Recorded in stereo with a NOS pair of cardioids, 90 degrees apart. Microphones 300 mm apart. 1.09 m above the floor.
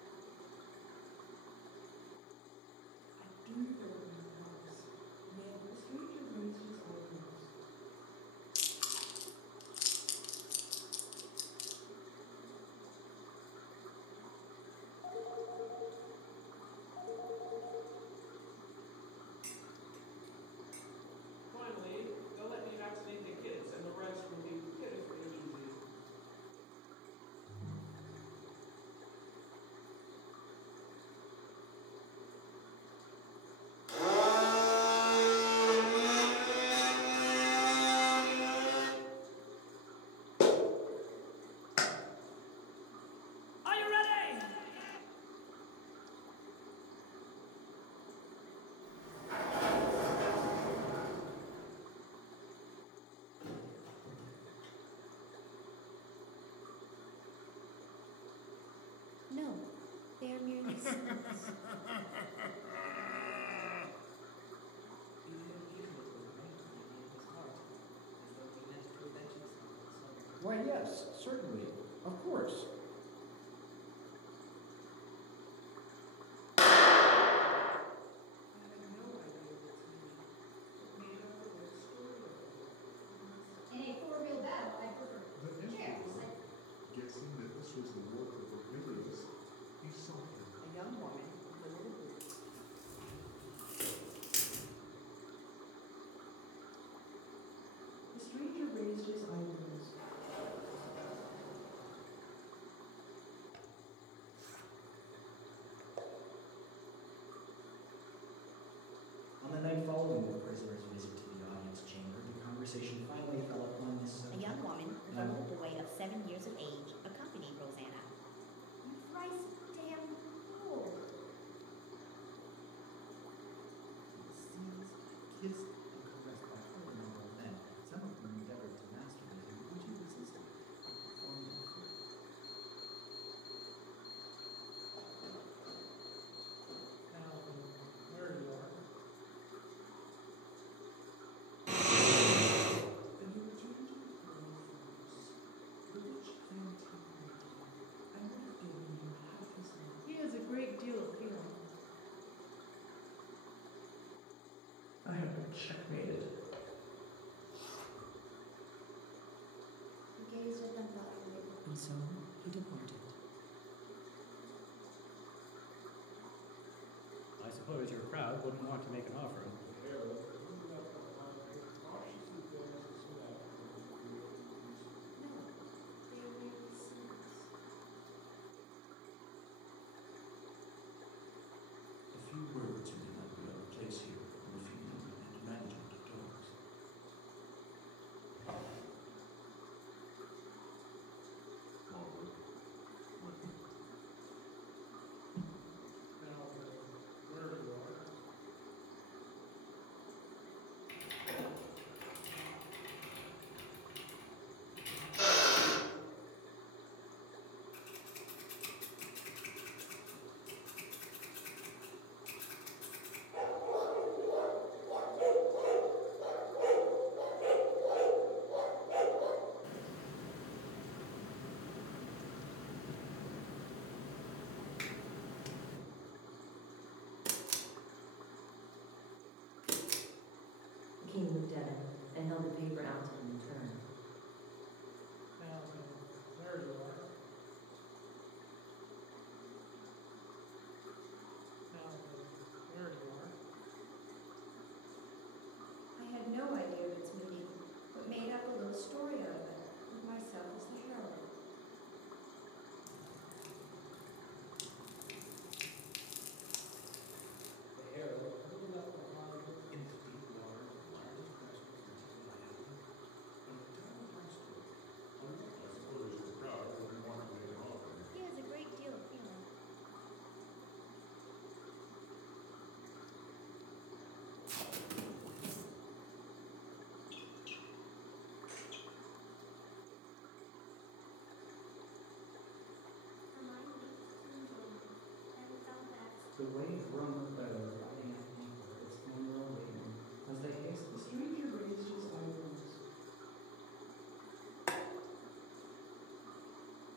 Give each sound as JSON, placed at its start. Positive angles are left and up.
{"t": 3.2, "sound": "a woman speaking", "azimuth_deg": -60, "distance_m": 1.7}
{"t": 5.7, "sound": "a woman speaking", "azimuth_deg": -5, "distance_m": 1.4}
{"t": 8.6, "sound": "chewing", "azimuth_deg": 55, "distance_m": 0.6}
{"t": 15.0, "sound": "a phone ringing", "azimuth_deg": 40, "distance_m": 0.7}
{"t": 19.4, "sound": "cutlery clinking", "azimuth_deg": -45, "distance_m": 1.1}
{"t": 21.5, "sound": "a woman speaking", "azimuth_deg": 15, "distance_m": 1.5}
{"t": 27.5, "sound": "a ringtone", "azimuth_deg": -15, "distance_m": 0.7}
{"t": 33.9, "sound": "a blender", "azimuth_deg": 10, "distance_m": 1.8}
{"t": 40.4, "sound": "a clap", "azimuth_deg": 65, "distance_m": 0.6}
{"t": 43.6, "sound": "a shout", "azimuth_deg": 50, "distance_m": 0.6}
{"t": 48.8, "sound": "a sliding door", "azimuth_deg": -40, "distance_m": 1.4}
{"t": 53.4, "sound": "a thud", "azimuth_deg": 45, "distance_m": 1.3}
{"t": 59.3, "sound": "a woman speaking", "azimuth_deg": -25, "distance_m": 0.5}
{"t": 60.6, "sound": "laughter", "azimuth_deg": 65, "distance_m": 0.5}
{"t": 65.3, "sound": "a man speaking", "azimuth_deg": 15, "distance_m": 1.2}
{"t": 70.4, "sound": "a man speaking", "azimuth_deg": -20, "distance_m": 0.7}
{"t": 76.6, "sound": "a clap", "azimuth_deg": 20, "distance_m": 0.5}
{"t": 78.5, "sound": "a woman speaking", "azimuth_deg": 5, "distance_m": 1.3}
{"t": 83.7, "sound": "a woman speaking", "azimuth_deg": -40, "distance_m": 1.1}
{"t": 85.4, "sound": "a man speaking", "azimuth_deg": 50, "distance_m": 0.6}
{"t": 90.6, "sound": "a woman speaking", "azimuth_deg": 10, "distance_m": 1.1}
{"t": 92.2, "sound": "tearing paper", "azimuth_deg": 0, "distance_m": 1.9}
{"t": 98.1, "sound": "a woman speaking", "azimuth_deg": 40, "distance_m": 1.3}
{"t": 99.8, "sound": "a sliding door", "azimuth_deg": 30, "distance_m": 1.3}
{"t": 103.5, "sound": "a zipper", "azimuth_deg": -35, "distance_m": 0.5}
{"t": 109.4, "sound": "a man speaking", "azimuth_deg": -45, "distance_m": 1.4}
{"t": 114.3, "sound": "a woman speaking", "azimuth_deg": -20, "distance_m": 0.6}
{"t": 118.8, "sound": "a woman speaking", "azimuth_deg": 65, "distance_m": 0.9}
{"t": 124.2, "sound": "a man speaking", "azimuth_deg": -50, "distance_m": 0.8}
{"t": 130.8, "sound": "an alarm clock", "azimuth_deg": 15, "distance_m": 1.3}
{"t": 137.1, "sound": "a man speaking", "azimuth_deg": 10, "distance_m": 1.0}
{"t": 141.7, "sound": "snoring", "azimuth_deg": -25, "distance_m": 0.7}
{"t": 143.2, "sound": "a woman speaking", "azimuth_deg": -60, "distance_m": 0.7}
{"t": 150.1, "sound": "a woman speaking", "azimuth_deg": 30, "distance_m": 0.8}
{"t": 155.1, "sound": "a woman speaking", "azimuth_deg": 40, "distance_m": 0.8}
{"t": 156.5, "sound": "a zipper", "azimuth_deg": 15, "distance_m": 0.8}
{"t": 158.0, "sound": "tapping", "azimuth_deg": -55, "distance_m": 0.9}
{"t": 160.2, "sound": "a woman speaking", "azimuth_deg": -65, "distance_m": 1.5}
{"t": 161.7, "sound": "a woman speaking", "azimuth_deg": -40, "distance_m": 0.5}
{"t": 167.4, "sound": "a man speaking", "azimuth_deg": 30, "distance_m": 0.6}
{"t": 169.6, "sound": "a man speaking", "azimuth_deg": -60, "distance_m": 0.9}
{"t": 175.2, "sound": "a woman speaking", "azimuth_deg": 40, "distance_m": 1.2}
{"t": 182.1, "sound": "a man speaking", "azimuth_deg": 50, "distance_m": 1.0}
{"t": 188.3, "sound": "a drawer", "azimuth_deg": -5, "distance_m": 1.4}
{"t": 191.9, "sound": "a man speaking", "azimuth_deg": 15, "distance_m": 0.5}
{"t": 193.4, "sound": "a whoosh", "azimuth_deg": -50, "distance_m": 0.6}
{"t": 196.2, "sound": "a man speaking", "azimuth_deg": -15, "distance_m": 1.6}
{"t": 200.9, "sound": "typing on a keyboard", "azimuth_deg": 40, "distance_m": 1.4}
{"t": 205.1, "sound": "a drill", "azimuth_deg": 10, "distance_m": 1.5}
{"t": 207.7, "sound": "scissors", "azimuth_deg": 65, "distance_m": 1.0}
{"t": 213.3, "sound": "a dog barking", "azimuth_deg": -15, "distance_m": 1.7}
{"t": 219.6, "sound": "a hiss", "azimuth_deg": 45, "distance_m": 0.6}
{"t": 224.8, "sound": "a finger snap", "azimuth_deg": 0, "distance_m": 1.8}
{"t": 227.2, "sound": "a camera shutter", "azimuth_deg": -55, "distance_m": 0.7}
{"t": 231.0, "sound": "a woman speaking", "azimuth_deg": -40, "distance_m": 2.0}
{"t": 235.4, "sound": "a man speaking", "azimuth_deg": -10, "distance_m": 1.3}
{"t": 241.7, "sound": "a man speaking", "azimuth_deg": -65, "distance_m": 0.6}
{"t": 246.0, "sound": "a woman speaking", "azimuth_deg": -55, "distance_m": 1.4}
{"t": 252.9, "sound": "dripping", "azimuth_deg": 70, "distance_m": 0.6}
{"t": 257.8, "sound": "a man speaking", "azimuth_deg": 30, "distance_m": 1.2}
{"t": 259.7, "sound": "a man speaking", "azimuth_deg": 35, "distance_m": 0.9}
{"t": 265.6, "sound": "a man speaking", "azimuth_deg": 70, "distance_m": 1.0}
{"t": 268.1, "sound": "a woman speaking", "azimuth_deg": -25, "distance_m": 0.6}
{"t": 274.5, "sound": "tape being pulled", "azimuth_deg": -65, "distance_m": 0.7}
{"t": 277.1, "sound": "a squeak", "azimuth_deg": 50, "distance_m": 0.5}
{"t": 278.5, "sound": "a camera shutter", "azimuth_deg": -60, "distance_m": 1.9}
{"t": 283.3, "sound": "a woman speaking", "azimuth_deg": -5, "distance_m": 1.8}
{"t": 286.4, "sound": "a man speaking", "azimuth_deg": -50, "distance_m": 0.9}
{"t": 290.9, "sound": "a woman speaking", "azimuth_deg": -20, "distance_m": 1.7}
{"t": 294.7, "sound": "boiling", "azimuth_deg": 10, "distance_m": 0.6}